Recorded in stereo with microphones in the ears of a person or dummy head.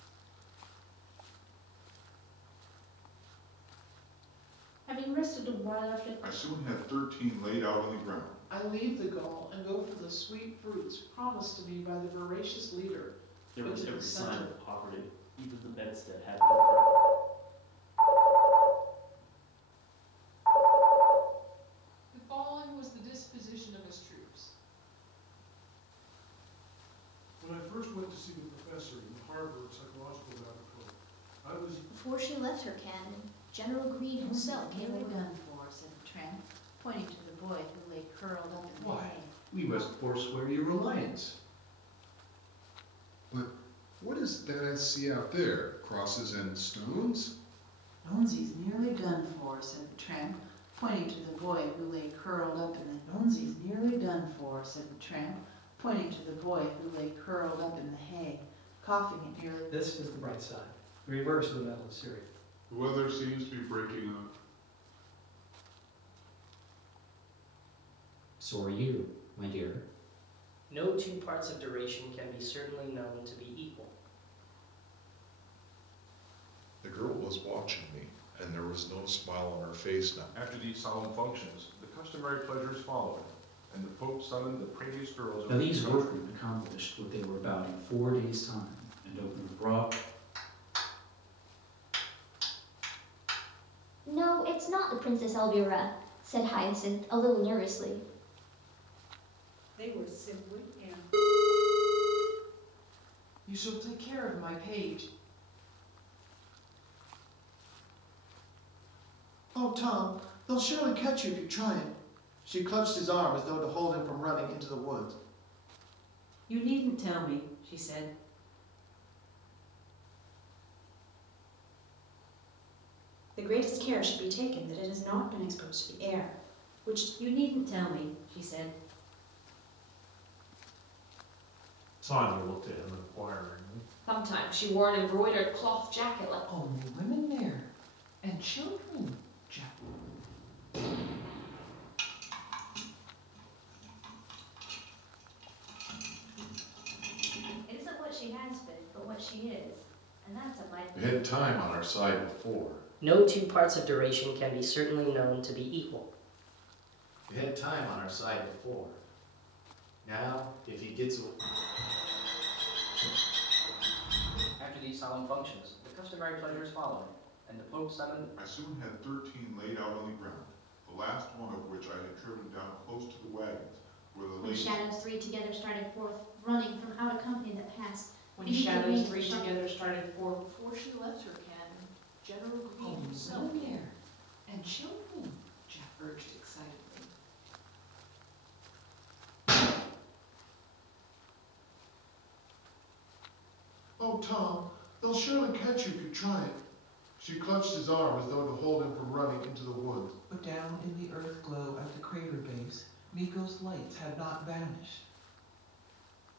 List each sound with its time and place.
4.9 s a woman speaking: 5° right (ahead or behind), 1.3 m
6.2 s a man speaking: 5° right (ahead or behind), 1.1 m
8.5 s a woman speaking: 50° left (ahead or behind), 1.1 m
13.6 s a man speaking: 40° left (ahead or behind), 0.5 m
16.4 s a phone ringing: 15° left (ahead or behind), 1.2 m
22.1 s a woman speaking: 75° right (ahead or behind), 1.0 m
27.4 s a man speaking: 15° right (ahead or behind), 1.1 m
31.9 s a woman speaking: 20° left (ahead or behind), 0.5 m
34.2 s a woman speaking: 45° left (ahead or behind), 0.6 m
38.8 s a man speaking: 60° left (ahead or behind), 0.7 m
43.3 s a man speaking: 40° left (ahead or behind), 0.5 m
48.0 s a woman speaking: 75° right (ahead or behind), 1.1 m
53.1 s a woman speaking: 85° left, 0.6 m
59.7 s a man speaking: 15° left (ahead or behind), 1.7 m
62.7 s a man speaking: 45° right (ahead or behind), 1.1 m
68.4 s a man speaking: 15° left (ahead or behind), 1.8 m
70.7 s a man speaking: 10° left (ahead or behind), 0.8 m
76.8 s a man speaking: 45° right (ahead or behind), 0.6 m
80.3 s a man speaking: 5° right (ahead or behind), 0.6 m
85.5 s a man speaking: 45° right (ahead or behind), 1.2 m
89.9 s a clap: 35° right (ahead or behind), 1.3 m
94.1 s a woman speaking: 5° left (ahead or behind), 0.9 m
99.8 s a woman speaking: 40° right (ahead or behind), 1.0 m
101.1 s a phone ringing: 50° right (ahead or behind), 0.5 m
103.5 s a woman speaking: 10° left (ahead or behind), 0.6 m
109.5 s a man speaking: centre (ahead or behind), 0.6 m
116.5 s a woman speaking: 30° left (ahead or behind), 0.9 m
123.4 s a woman speaking: 40° right (ahead or behind), 0.6 m
127.2 s a woman speaking: 15° right (ahead or behind), 0.6 m
132.0 s a man speaking: 5° left (ahead or behind), 1.8 m
134.1 s a woman speaking: 55° left (ahead or behind), 0.9 m
136.5 s a woman speaking: 55° left (ahead or behind), 0.7 m
139.8 s a gunshot: 10° left (ahead or behind), 0.7 m
142.0 s a rattle: 45° right (ahead or behind), 0.5 m
147.7 s a woman speaking: 5° right (ahead or behind), 1.3 m
150.9 s a man speaking: 30° left (ahead or behind), 1.0 m
153.0 s a man speaking: 80° right, 0.8 m
157.3 s a man speaking: 75° left (ahead or behind), 0.8 m
161.4 s a bird: 20° right (ahead or behind), 1.3 m
164.6 s a man speaking: 20° right (ahead or behind), 1.1 m
168.4 s a man speaking: centre (ahead or behind), 1.7 m
174.4 s a woman speaking: centre (ahead or behind), 1.8 m
178.4 s a woman speaking: 15° left (ahead or behind), 1.6 m
180.4 s a woman speaking: 75° right (ahead or behind), 0.5 m
182.8 s a woman speaking: 30° right (ahead or behind), 0.9 m
189.5 s a gunshot: 15° left (ahead or behind), 0.8 m
194.0 s a man speaking: 65° left (ahead or behind), 1.3 m
200.3 s a woman speaking: 10° left (ahead or behind), 1.8 m